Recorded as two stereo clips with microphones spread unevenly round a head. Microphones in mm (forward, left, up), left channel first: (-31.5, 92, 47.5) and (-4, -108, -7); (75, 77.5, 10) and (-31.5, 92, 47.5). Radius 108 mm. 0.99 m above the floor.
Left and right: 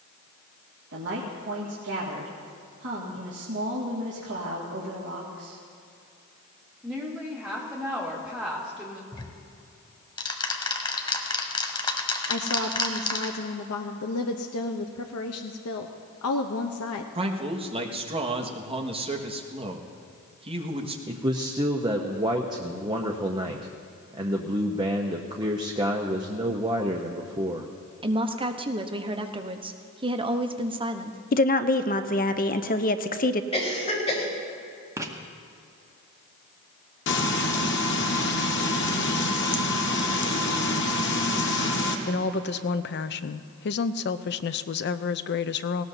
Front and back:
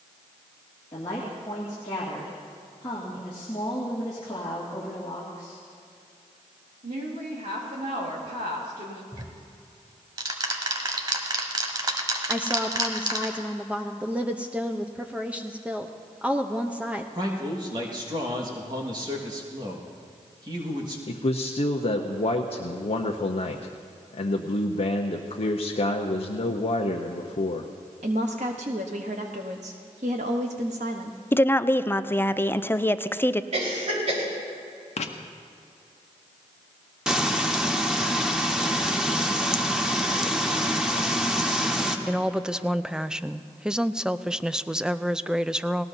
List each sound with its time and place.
0.9 s a woman speaking: 65° right, 2 m
6.8 s a woman speaking: 165° right, 3 m
9.1 s ticking: 150° left, 1.3 m
12.3 s a woman speaking: 85° left, 0.8 m
17.1 s a man speaking: 125° right, 1.4 m
21.1 s a man speaking: 15° right, 0.8 m
28.0 s a woman speaking: 145° right, 0.9 m
31.3 s a woman speaking: 45° left, 0.6 m
33.5 s a cough: 160° left, 4.5 m
35.0 s writing: 5° right, 0.9 m
37.1 s frying: 95° left, 1.0 m
42.1 s a woman speaking: 70° left, 0.5 m